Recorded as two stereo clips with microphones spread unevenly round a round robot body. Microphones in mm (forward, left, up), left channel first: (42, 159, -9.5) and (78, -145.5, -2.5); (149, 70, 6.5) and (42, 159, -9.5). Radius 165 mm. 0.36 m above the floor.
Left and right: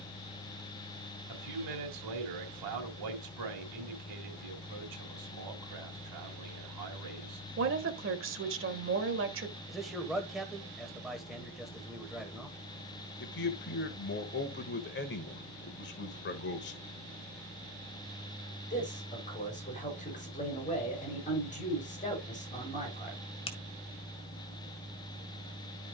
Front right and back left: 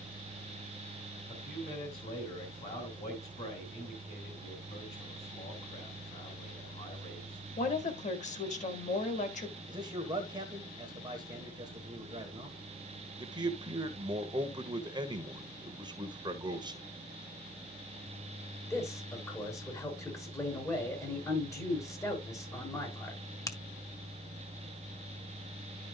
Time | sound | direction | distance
1.3 | a man speaking | 105° right | 3 m
7.6 | a woman speaking | 55° right | 1.8 m
9.7 | a man speaking | 175° right | 1.5 m
13.2 | a man speaking | 125° left | 1.2 m
18.7 | a man speaking | 30° left | 6 m
23.5 | a finger snap | 30° left | 1.8 m